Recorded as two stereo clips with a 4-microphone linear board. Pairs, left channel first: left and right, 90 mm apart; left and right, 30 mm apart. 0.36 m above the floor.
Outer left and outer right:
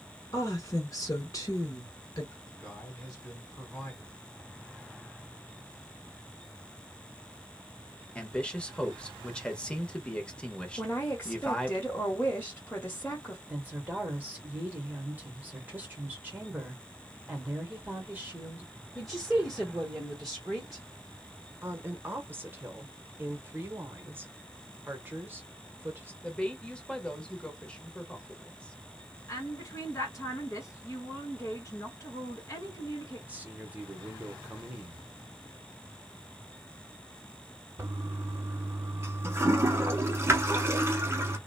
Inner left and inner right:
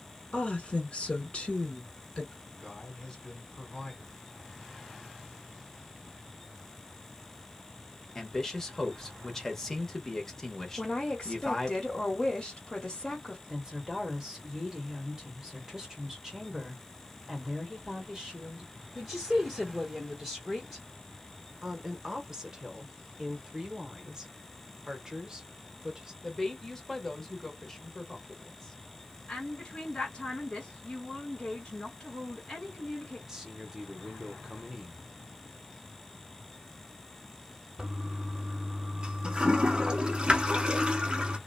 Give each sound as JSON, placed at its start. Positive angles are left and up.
{"t": 0.3, "sound": "a woman speaking", "side_deg": 45, "distance_m": 1.7}
{"t": 2.5, "sound": "a man speaking", "side_deg": 5, "distance_m": 1.6}
{"t": 8.2, "sound": "a man speaking", "side_deg": 15, "distance_m": 0.8}
{"t": 10.8, "sound": "a woman speaking", "side_deg": 25, "distance_m": 1.1}
{"t": 13.5, "sound": "a woman speaking", "side_deg": -20, "distance_m": 1.4}
{"t": 18.9, "sound": "a woman speaking", "side_deg": 0, "distance_m": 1.3}
{"t": 21.6, "sound": "a woman speaking", "side_deg": -25, "distance_m": 0.9}
{"t": 26.2, "sound": "a woman speaking", "side_deg": 15, "distance_m": 0.8}
{"t": 29.3, "sound": "a woman speaking", "side_deg": 40, "distance_m": 1.7}
{"t": 33.3, "sound": "a man speaking", "side_deg": -20, "distance_m": 0.9}
{"t": 37.8, "sound": "a toilet flushing", "side_deg": -30, "distance_m": 0.6}